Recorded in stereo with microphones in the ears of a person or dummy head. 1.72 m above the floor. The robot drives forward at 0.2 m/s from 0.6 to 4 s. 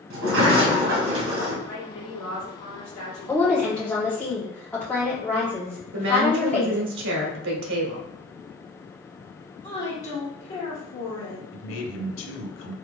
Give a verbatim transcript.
A woman enters on the scene. A planet rises. The Flat man on your turns in his faces. chair at the big table. I don't care for it. Made him too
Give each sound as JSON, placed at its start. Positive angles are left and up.
{"t": 0.1, "sound": "a sliding door", "side_deg": -75, "distance_m": 1.3}
{"t": 1.7, "sound": "a woman speaking", "side_deg": 15, "distance_m": 2.0}
{"t": 3.3, "sound": "a woman speaking", "side_deg": 10, "distance_m": 1.9}
{"t": 5.9, "sound": "a woman speaking", "side_deg": -65, "distance_m": 1.0}
{"t": 9.6, "sound": "a woman speaking", "side_deg": 30, "distance_m": 2.0}
{"t": 11.5, "sound": "a man speaking", "side_deg": 85, "distance_m": 0.7}